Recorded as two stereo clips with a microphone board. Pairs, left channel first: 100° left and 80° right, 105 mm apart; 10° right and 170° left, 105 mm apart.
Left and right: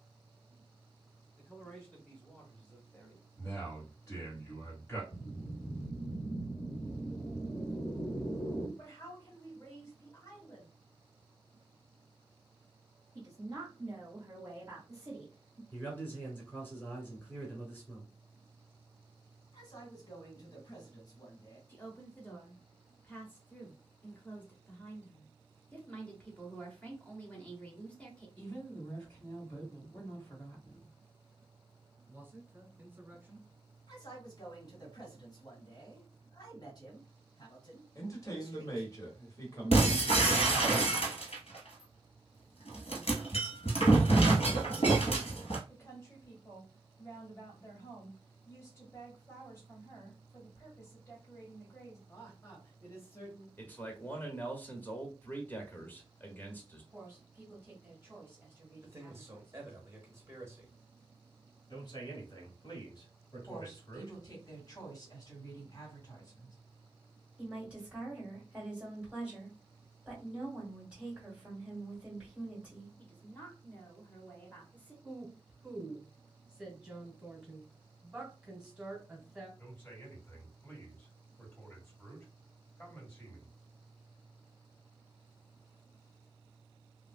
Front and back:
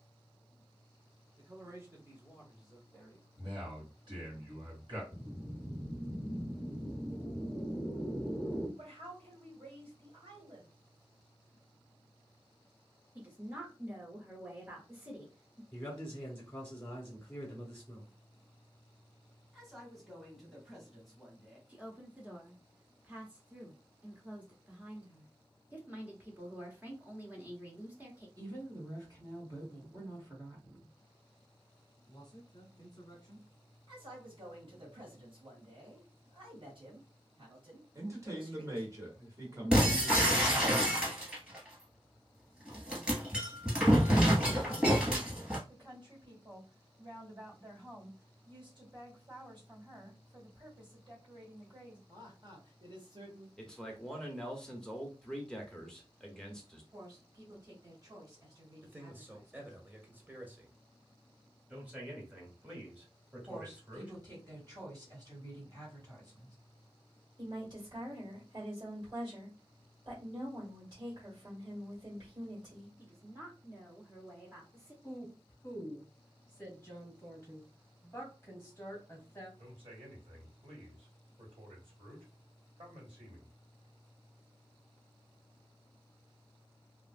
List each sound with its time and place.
1.4 s a man speaking: 170° left, 1.4 m; by 3.2 s 40° left, 1.3 m
3.4 s a man speaking: 155° left, 2 m
5.1 s a whoosh: 55° left, 0.6 m
8.8 s a woman speaking: 165° left, 2 m
13.2 s a woman speaking: 125° right, 1.7 m
15.7 s a man speaking: 55° left, 1.4 m
19.5 s a man speaking: 80° left, 1.1 m
21.7 s a woman speaking: 125° left, 0.8 m
25.7 s a woman speaking: 150° left, 0.9 m
28.4 s a woman speaking: 155° left, 1.6 m
32.1 s a man speaking: 20° right, 1.3 m
33.9 s a man speaking: 145° left, 1.7 m
38.0 s a man speaking: 130° left, 1.2 m
39.7 s breaking glass: 90° left, 1.1 m
45.7 s a woman speaking: 155° left, 1.9 m
52.1 s a man speaking: 155° left, 1.2 m
53.6 s a man speaking: 65° left, 0.8 m
56.9 s a woman speaking: 140° right, 1.7 m
58.8 s a man speaking: 130° right, 1.0 m
61.7 s a man speaking: 100° left, 1.5 m
63.5 s a woman speaking: 140° left, 1.9 m
67.4 s a woman speaking: 155° right, 1.8 m
73.0 s a woman speaking: 145° left, 1.1 m
75.0 s a woman speaking: 15° right, 1.4 m
79.6 s a man speaking: 165° left, 2 m